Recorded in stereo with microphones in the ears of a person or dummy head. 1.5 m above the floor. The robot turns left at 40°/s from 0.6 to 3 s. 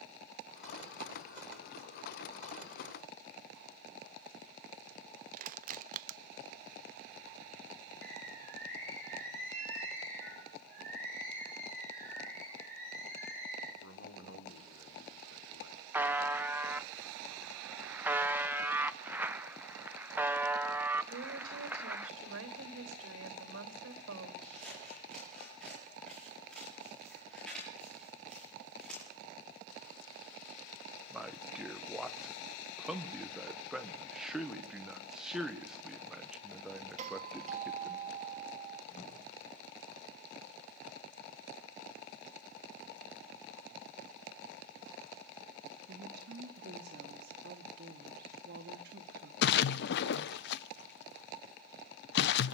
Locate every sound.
5.3 s crushing: 55° right (ahead or behind), 0.6 m
8.0 s a bird: 20° left (ahead or behind), 9 m
13.8 s a man speaking: 75° left (ahead or behind), 4 m
15.9 s a buzzer: 5° right (ahead or behind), 0.7 m
21.1 s a woman speaking: 65° right (ahead or behind), 3.5 m
24.4 s scissors: 10° left (ahead or behind), 10 m
31.1 s a man speaking: centre (ahead or behind), 1.3 m
37.0 s a doorbell: 30° right (ahead or behind), 1.5 m
38.9 s a drawer: 50° left (ahead or behind), 5 m
45.9 s a woman speaking: 45° right (ahead or behind), 2.5 m
49.4 s a splash: 65° left (ahead or behind), 0.7 m